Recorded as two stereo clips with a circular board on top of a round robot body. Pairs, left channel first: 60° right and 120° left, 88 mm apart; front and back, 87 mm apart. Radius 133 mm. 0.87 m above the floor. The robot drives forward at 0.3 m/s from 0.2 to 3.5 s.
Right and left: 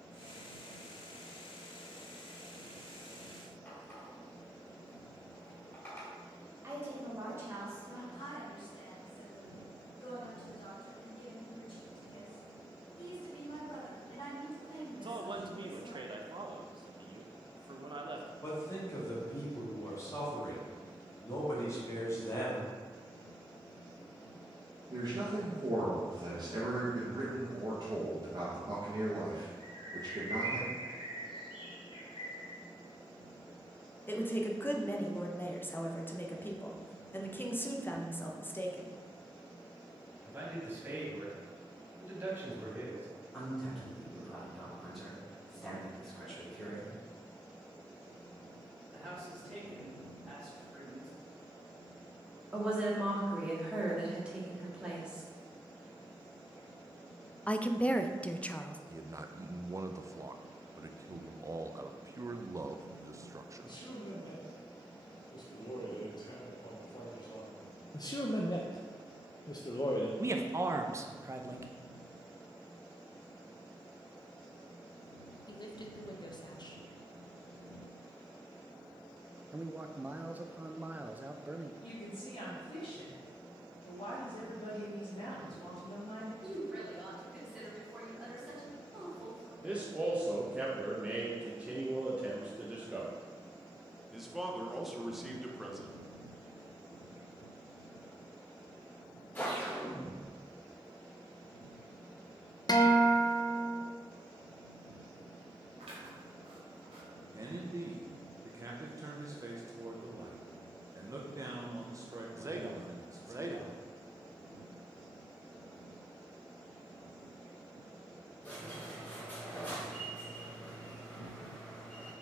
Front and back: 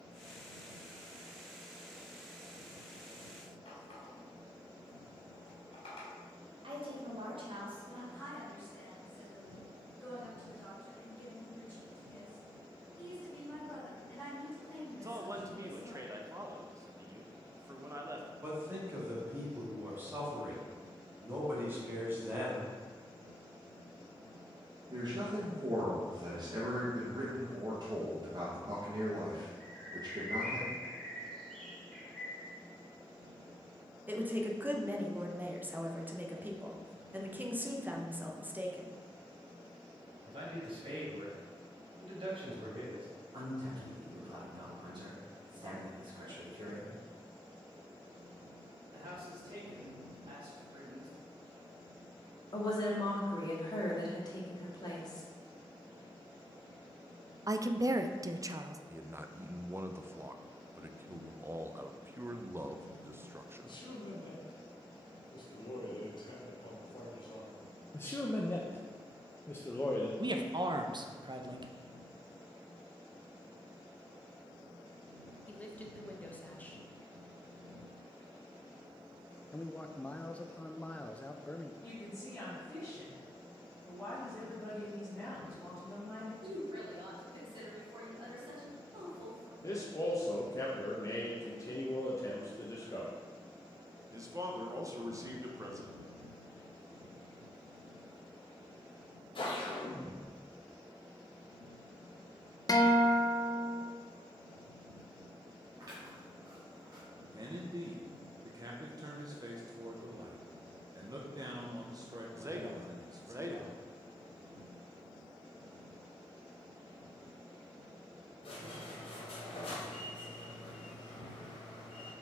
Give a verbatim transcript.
I take a large house. Well, I understand, said Lily, going up to the doctor and giving him her cheek to kiss. He used to be my brother, and I mean to claim him. It's all one to me what trade I followed, said you, for when I left. But think of the people who are suffering. Nobody spares them. There's nothing horrible that has ever been written or told about the buccaneer life which could not have. It would take a good many Lord Mayors, however, to make a people, and the king soon found himself mistaken. If I did the spade work, the deductions were his. Undoubtedly, replied Don Hunter, standing at his question curator. The house is taken, asked Prudence. Or was it a mockery of her that had taken her place? I can bear it, dear Charles. He had not eaten one of the flock, but had killed them all out of pure love of destruction. Monsieur Manette Mister Laurier attacked upon the farmer's arm. Monsieur Manette Mister Laurier, we have arms, cried Lincoln. He lifted the window sash. And we walked miles upon miles out Birmingham. You can see I'm fishing. But why does everybody in these mountains want to know my name? You really ought to consider before you utter such an awful. This also Kepler made continual attempts to discover. His father also received a present. And indeed, the captive turned his face toward the light and looked down on the sprite. Zeta, Zeta.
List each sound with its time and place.
3.6 s a running tap: 5° left, 2.5 m
6.6 s a woman speaking: straight behind, 2.5 m
8.1 s a woman speaking: 70° right, 2.5 m
15.0 s a man speaking: 130° left, 0.8 m
18.4 s a man speaking: 115° right, 2.5 m
24.9 s a man speaking: 150° left, 1.6 m
29.6 s a bird: 85° right, 1.3 m
34.1 s a woman speaking: 120° right, 1.1 m
40.2 s a man speaking: 175° right, 2.5 m
43.3 s a man speaking: 150° right, 3 m
48.9 s a man speaking: 150° right, 3 m
52.5 s a woman speaking: 40° left, 1.7 m
57.5 s a woman speaking: 135° right, 0.5 m
58.9 s a man speaking: 135° left, 0.6 m
63.6 s a man speaking: 30° right, 1.9 m
67.9 s a man speaking: 55° right, 0.8 m
70.2 s a man speaking: 170° left, 0.8 m
75.5 s a woman speaking: 70° right, 1.1 m
79.5 s a man speaking: 65° left, 0.5 m
81.8 s a woman speaking: 80° right, 1.9 m
86.4 s a woman speaking: 160° right, 3 m
89.6 s a man speaking: 45° left, 1.0 m
94.1 s a man speaking: 155° right, 1.2 m
99.3 s a whoosh: 10° left, 2.0 m
102.7 s a guitar: 35° right, 0.9 m
105.8 s scissors: 130° left, 1.1 m
107.3 s a man speaking: 155° left, 0.9 m
112.4 s a man speaking: 150° left, 1.0 m
118.4 s a squeak: 15° left, 1.4 m